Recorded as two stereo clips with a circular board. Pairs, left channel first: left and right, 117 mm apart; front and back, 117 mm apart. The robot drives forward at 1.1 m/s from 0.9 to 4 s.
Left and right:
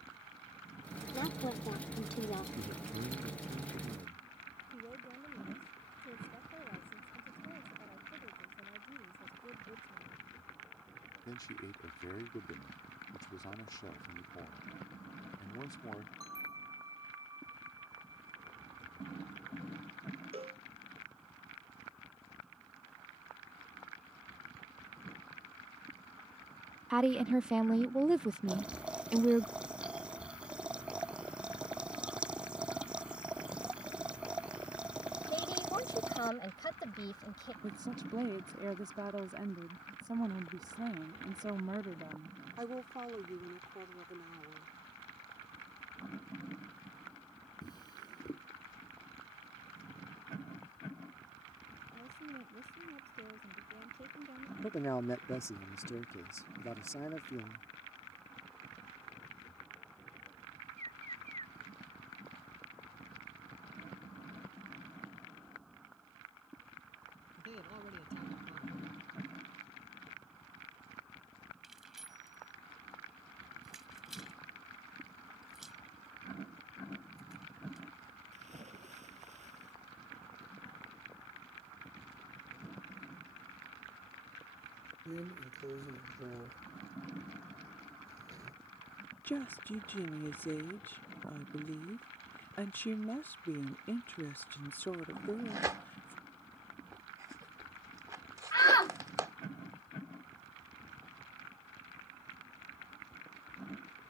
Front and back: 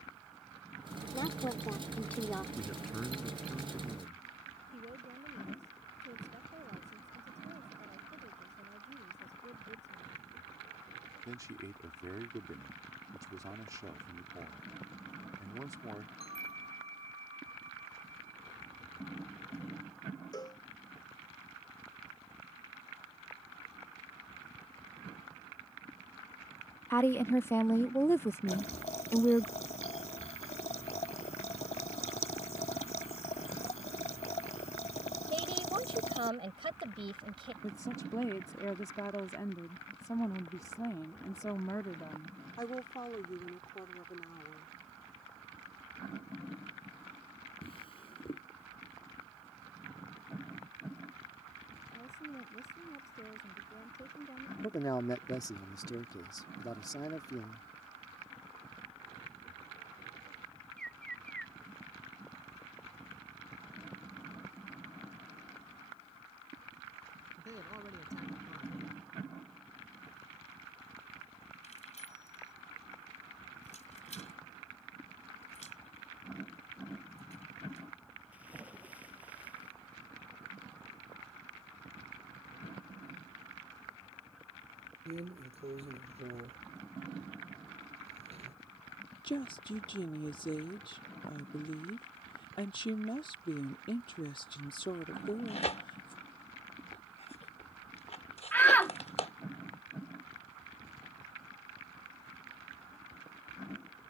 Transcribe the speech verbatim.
That's what that complete off. Is it turned? It's turned to red. He wrote down the notes to inspect our license and to tell us about our privileges and our duties as good woodsmen. Then she ate a very good dinner, which was on a shelf in the corner, and once more Addie and her family will live with me, and we're Katie, won't you come and cut the beef and kick? With such blades, ere this battle is ended, someone would be slain, and so murder them. I will follow you in a quarter of an hour. Allison went whistling upstairs and began taking down the... Pimpernel met Bessie on the staircase, without a sign of feeling. They had already attacked the farm. In and closing the door. Just Eugenia's age, I believe, and she must be an interesting sort of girl.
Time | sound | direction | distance
1.1 | a woman speaking | 45° left | ?
2.5 | a man speaking | 85° right | ?
4.7 | a woman speaking | 160° right | ?
11.2 | a man speaking | 130° left | ?
16.2 | a bell | 150° right | ?
20.3 | a cowbell | 55° right | ?
26.9 | a woman speaking | 20° right | ?
28.5 | boiling | 10° right | ?
35.3 | a woman speaking | 140° left | ?
37.6 | a woman speaking | 50° right | ?
42.6 | a woman speaking | 45° right | ?
47.6 | a drawer | 40° left | ?
51.9 | a woman speaking | 65° right | ?
54.6 | a man speaking | 40° left | ?
60.8 | a bird | 80° right | ?
67.4 | a man speaking | 120° right | ?
71.6 | keys jangling | 5° right | ?
78.3 | a splash | 100° right | ?
85.1 | a drawer | 150° right | ?
89.2 | a woman speaking | 20° left | ?
95.2 | tearing paper | 30° right | ?
98.5 | a shout | 65° left | ?